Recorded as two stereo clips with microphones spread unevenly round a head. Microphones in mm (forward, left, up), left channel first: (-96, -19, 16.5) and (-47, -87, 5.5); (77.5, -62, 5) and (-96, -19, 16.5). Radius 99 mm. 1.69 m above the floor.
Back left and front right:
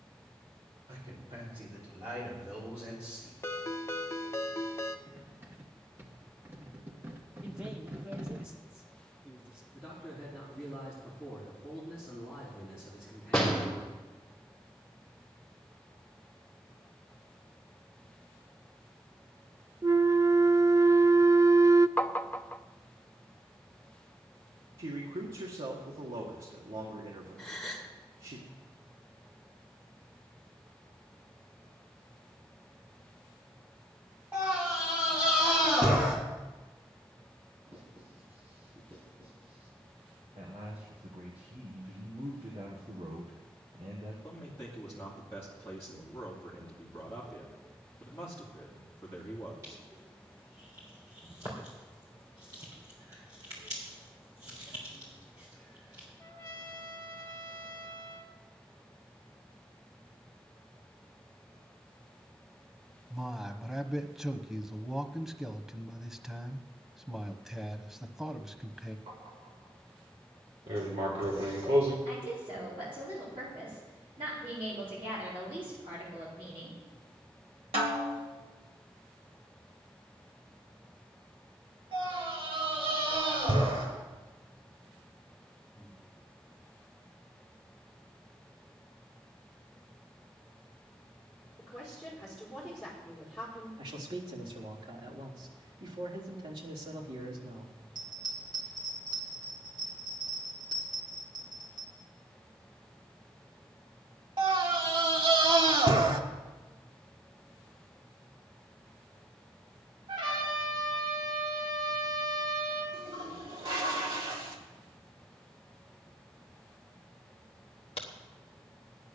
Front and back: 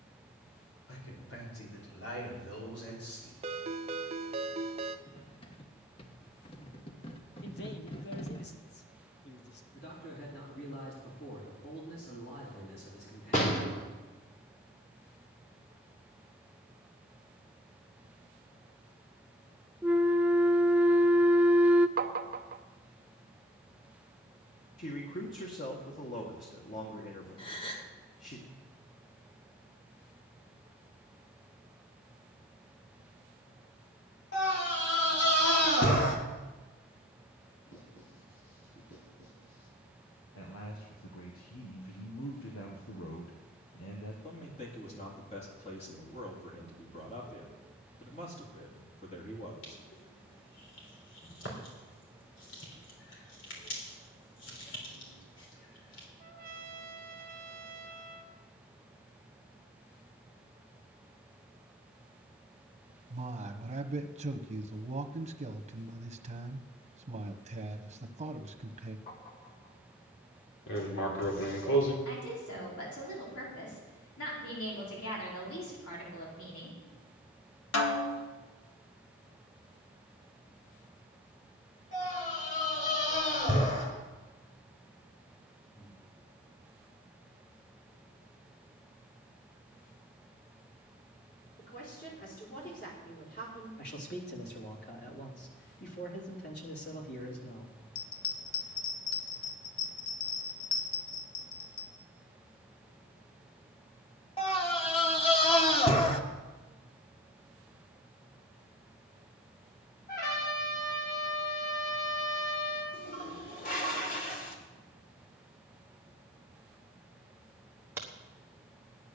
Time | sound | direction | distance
0.9 | a man speaking | 5° right | 5 m
3.4 | a ringtone | 140° left | 0.7 m
5.1 | cutlery clinking | 5° right | 1.0 m
7.4 | a man speaking | 25° left | 1.5 m
9.7 | a man speaking | 35° left | 3.5 m
13.3 | a door slam | 45° left | 3.5 m
19.8 | a flute | 110° right | 0.5 m
22.0 | tapping | 170° right | 0.8 m
24.8 | a man speaking | 60° right | 1.9 m
27.4 | a gasp | 50° left | 1.2 m
34.3 | a scream | 25° left | 3 m
37.7 | writing | 5° left | 6.5 m
40.4 | a man speaking | 5° right | 1.5 m
44.2 | a man speaking | 45° left | 2.5 m
49.6 | crushing | 20° left | 3 m
56.2 | a trumpet | 165° left | 1.4 m
63.1 | a man speaking | 140° right | 1.2 m
69.1 | tapping | 45° right | 4 m
70.7 | writing | 15° right | 3 m
72.0 | a woman speaking | 10° left | 5 m
77.7 | a snare drum | 10° right | 1.8 m
81.9 | a scream | 60° right | 8 m
85.7 | breathing | 40° left | 3 m
91.6 | a woman speaking | 40° left | 4.5 m
93.8 | a man speaking | 40° right | 3.5 m
98.0 | a bell | 15° left | 1.2 m
104.4 | a scream | 75° right | 1.7 m
110.1 | a trumpet | 45° right | 5.5 m
112.9 | a toilet flushing | 50° right | 2 m
118.0 | a crack | 85° left | 1.1 m